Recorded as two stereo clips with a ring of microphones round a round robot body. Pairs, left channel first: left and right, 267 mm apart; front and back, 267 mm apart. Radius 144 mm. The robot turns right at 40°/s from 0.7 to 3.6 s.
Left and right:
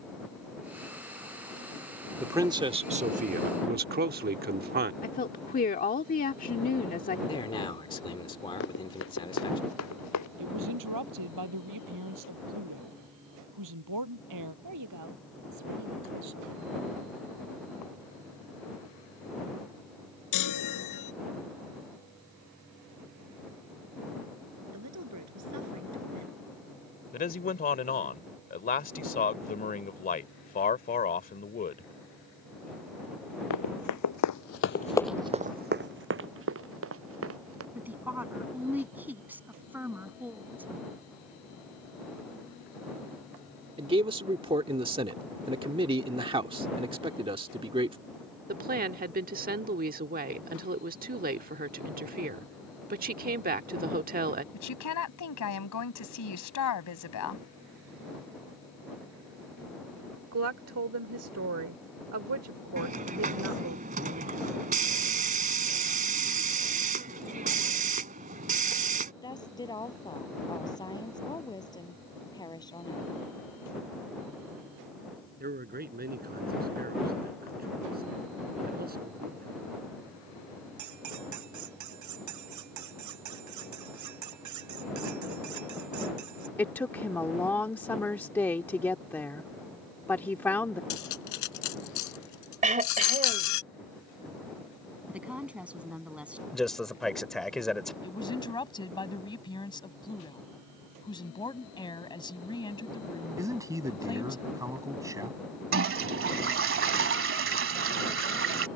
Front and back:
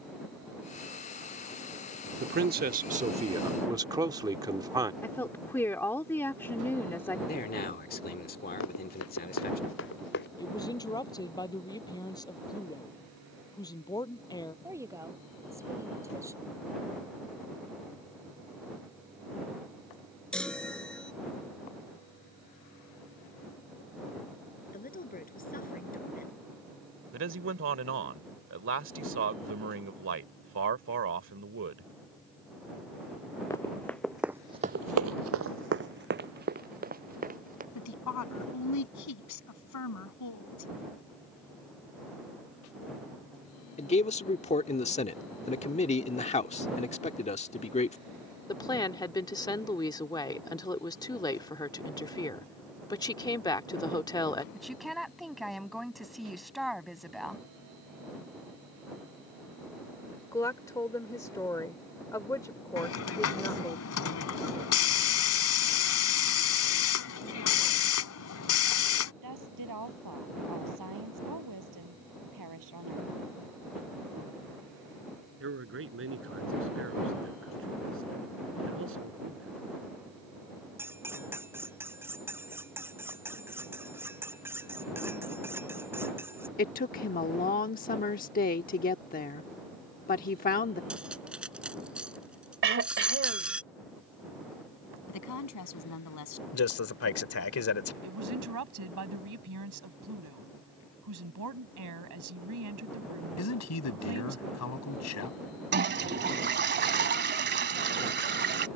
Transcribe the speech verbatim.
The Princess Sophia was closely confined. I felt queer all the afternoon as I... There now, exclaimed the squire with infinite satisfaction. It was interrupted by the reappearance of Pluto, whose important heir... There you go. The little brute was suffering torment. But as he went on and on, at last he saw a glimmering of light far, far off in the wood. But the otter only keeps a firmer hold. It gave us a report in the Senate and a committee in the House and expected us to be grateful. The plan had been to send Louise away until it was too late for her to interfere. But she came back to the hotel at... But you cannot think I am going to see you starve, Isabel. Gluck told them his story, of which, of course, they did not believe. Thus did all thought, all science, all wisdom perish on earth. There were a great many kinds of sparrows in their countries, and also among them. It took him a long summer's day to get there, but he found them. The contrast was nonetheless... Just as the pike's attack is at its... It was interrupted by the reappearance of Pluto, whose important air as he re-entered the room... Isn't he the dear, comical chimp?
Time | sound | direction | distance
2.2 | a man speaking | 170° right | ?
5.0 | a woman speaking | 75° left | ?
7.3 | a man speaking | 30° left | ?
8.6 | running footsteps | 35° left | ?
10.4 | a woman speaking | 75° right | ?
14.6 | a woman speaking | 100° right | ?
20.3 | a chime | 85° left | ?
24.7 | a woman speaking | 55° right | ?
27.1 | a man speaking | 140° left | ?
33.5 | running footsteps | 80° left | ?
37.8 | a woman speaking | 5° right | ?
43.8 | a man speaking | 35° right | ?
48.5 | a woman speaking | 65° right | ?
54.5 | a woman speaking | 90° left | ?
60.3 | a woman speaking | 75° right | ?
62.8 | a hiss | 25° right | ?
69.2 | a woman speaking | 165° left | ?
75.4 | a man speaking | 145° right | ?
80.8 | cutlery clinking | 100° right | ?
86.6 | a woman speaking | 15° left | ?
90.9 | cutlery clinking | 95° left | ?
92.6 | throat clearing | 145° right | ?
95.1 | a woman speaking | 5° right | ?
96.5 | a man speaking | straight ahead | ?
98.0 | a woman speaking | 160° left | ?
103.4 | a man speaking | 10° right | ?
105.7 | a toilet flushing | 130° right | ?